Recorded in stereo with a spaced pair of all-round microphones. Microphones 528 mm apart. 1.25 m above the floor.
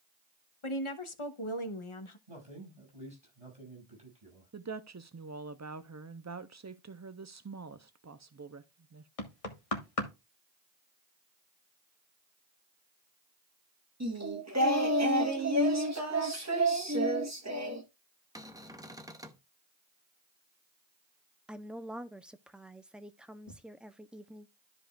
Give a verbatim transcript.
But he never spoke willingly on... Nothing, at least nothing in particular. The Duchess knew all about her and vouchsafed to her the smallest possible recognition. I dag er det Jespers fødselsdag. I'm no longer surprised that he comes here every evening.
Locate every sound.
0.6 s a woman speaking: 60° left (ahead or behind), 1.0 m
2.3 s a man speaking: 70° right (ahead or behind), 6 m
4.5 s a woman speaking: 30° right (ahead or behind), 0.5 m
9.2 s knocking: 75° left (ahead or behind), 1.3 m
14.0 s singing: 30° right (ahead or behind), 1.3 m
18.4 s a cupboard door: 5° right (ahead or behind), 0.7 m
21.5 s a woman speaking: centre (ahead or behind), 0.5 m
23.5 s tearing paper: 80° left, 1.7 m